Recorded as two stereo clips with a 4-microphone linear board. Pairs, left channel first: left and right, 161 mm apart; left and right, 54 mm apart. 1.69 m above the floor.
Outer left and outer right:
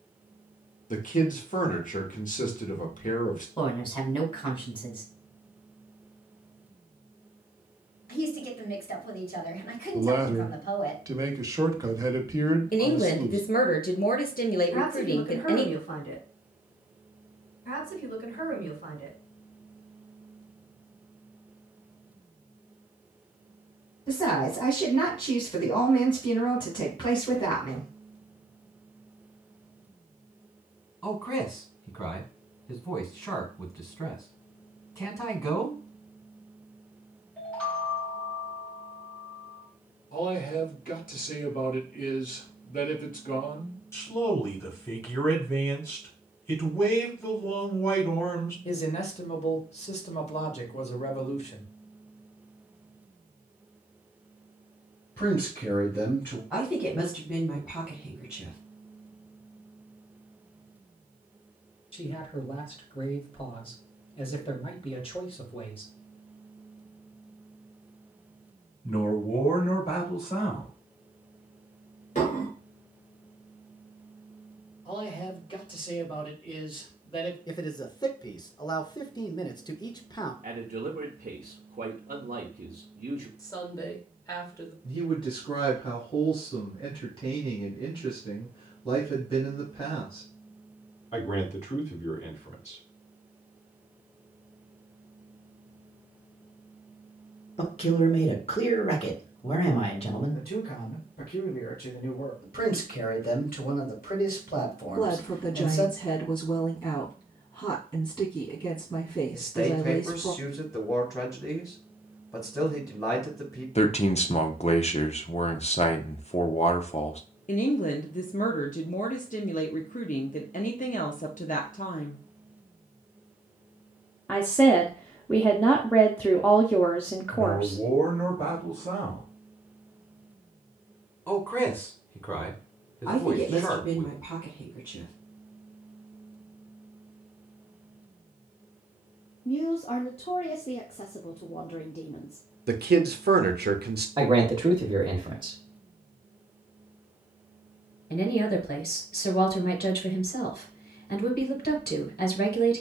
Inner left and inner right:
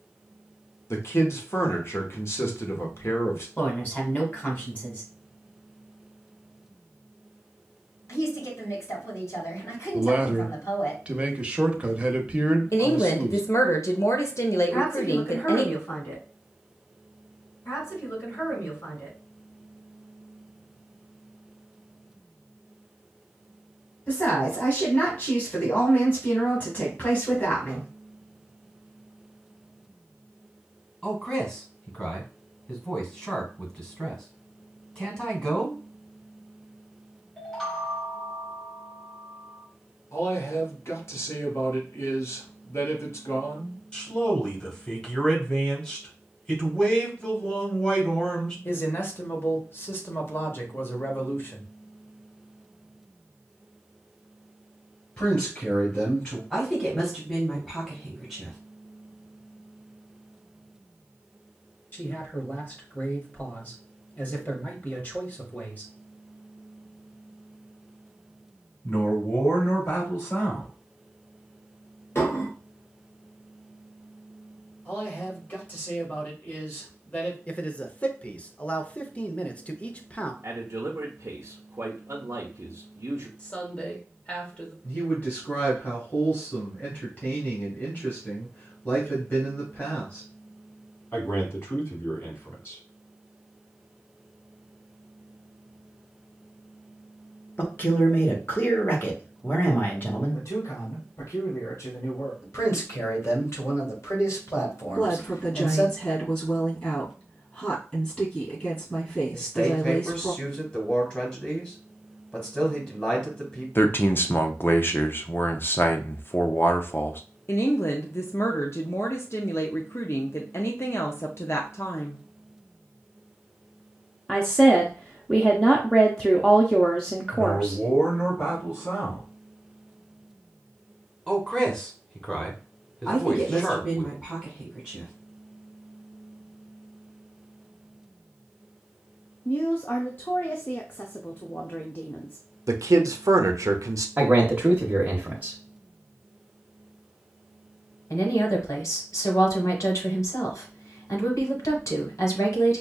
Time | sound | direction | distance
0.9 | a man speaking | 55° left (ahead or behind) | 1.1 m
3.6 | a woman speaking | 30° left (ahead or behind) | 1.8 m
8.1 | a woman speaking | 65° left (ahead or behind) | 2 m
9.9 | a man speaking | 20° right (ahead or behind) | 0.8 m
12.7 | a woman speaking | 65° left (ahead or behind) | 0.7 m
14.7 | a woman speaking | 50° left (ahead or behind) | 2.5 m
17.6 | a woman speaking | 55° left (ahead or behind) | 2.5 m
24.1 | a woman speaking | 30° left (ahead or behind) | 1.6 m
31.0 | a man speaking | 20° left (ahead or behind) | 1.9 m
37.4 | a chime | 10° left (ahead or behind) | 1.0 m
40.1 | a man speaking | 60° left (ahead or behind) | 1.4 m
43.9 | a man speaking | 15° left (ahead or behind) | 1.7 m
48.6 | a man speaking | 45° left (ahead or behind) | 1.1 m
55.2 | a man speaking | 20° left (ahead or behind) | 3 m
56.5 | a woman speaking | 15° left (ahead or behind) | 1.6 m
61.9 | a man speaking | 35° left (ahead or behind) | 1.2 m
68.8 | a man speaking | 40° left (ahead or behind) | 2.5 m
72.2 | dishes clattering | 50° left (ahead or behind) | 2.0 m
74.8 | a man speaking | 30° left (ahead or behind) | 2 m
77.5 | a man speaking | 25° left (ahead or behind) | 0.7 m
80.4 | a man speaking | 55° right (ahead or behind) | 0.7 m
83.4 | a woman speaking | 20° left (ahead or behind) | 1.4 m
84.8 | a man speaking | 30° left (ahead or behind) | 1.3 m
91.1 | a man speaking | 45° left (ahead or behind) | 2.5 m
97.6 | a man speaking | 40° left (ahead or behind) | 1.3 m
100.3 | a man speaking | 90° left | 1.2 m
102.4 | a man speaking | 65° left (ahead or behind) | 1.8 m
104.9 | a woman speaking | 30° left (ahead or behind) | 3 m
109.3 | a man speaking | 20° left (ahead or behind) | 1.9 m
113.8 | a man speaking | 45° left (ahead or behind) | 0.5 m
117.5 | a woman speaking | 55° left (ahead or behind) | 0.5 m
124.3 | a woman speaking | 10° left (ahead or behind) | 0.5 m
127.3 | a man speaking | 55° left (ahead or behind) | 2.5 m
131.3 | a man speaking | 10° left (ahead or behind) | 1.2 m
133.1 | a woman speaking | 25° left (ahead or behind) | 1.5 m
139.4 | a woman speaking | 40° left (ahead or behind) | 0.5 m
142.7 | a man speaking | 85° right | 0.6 m
144.2 | a man speaking | 25° right (ahead or behind) | 0.7 m
148.1 | a woman speaking | 80° left | 1.5 m